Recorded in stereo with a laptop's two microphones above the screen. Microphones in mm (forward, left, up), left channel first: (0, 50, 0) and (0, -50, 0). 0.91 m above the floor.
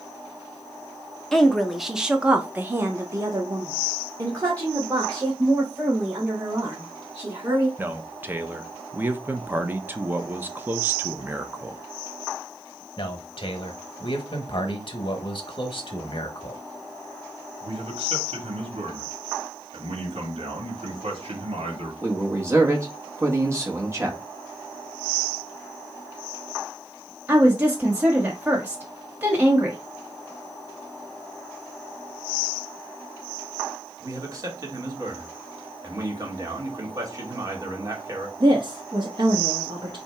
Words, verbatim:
Angrily, she shook off the hand of the other woman, and clutching the box yet more firmly under her arm, she hurried... No, Taylor. We have been party to what was close to a miracle. No, Taylor. We have been party to what was close to a miracle. We have accepted him as word. And when you come down, you can question him either. We will reserve it for the ensuing chapter. I was disconcerted at first, then angry. We have accepted him as word. And when you come down, you can question him either in that character. This was Eleanor's opportunity.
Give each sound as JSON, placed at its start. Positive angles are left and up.
{"t": 1.3, "sound": "a woman speaking", "side_deg": 5, "distance_m": 1.0}
{"t": 7.8, "sound": "a man speaking", "side_deg": -20, "distance_m": 0.6}
{"t": 13.0, "sound": "a man speaking", "side_deg": 55, "distance_m": 1.1}
{"t": 17.6, "sound": "a man speaking", "side_deg": -75, "distance_m": 2.0}
{"t": 22.0, "sound": "a man speaking", "side_deg": -30, "distance_m": 1.4}
{"t": 27.3, "sound": "a woman speaking", "side_deg": -15, "distance_m": 1.7}
{"t": 34.0, "sound": "a man speaking", "side_deg": -35, "distance_m": 1.9}
{"t": 38.4, "sound": "a woman speaking", "side_deg": -45, "distance_m": 1.5}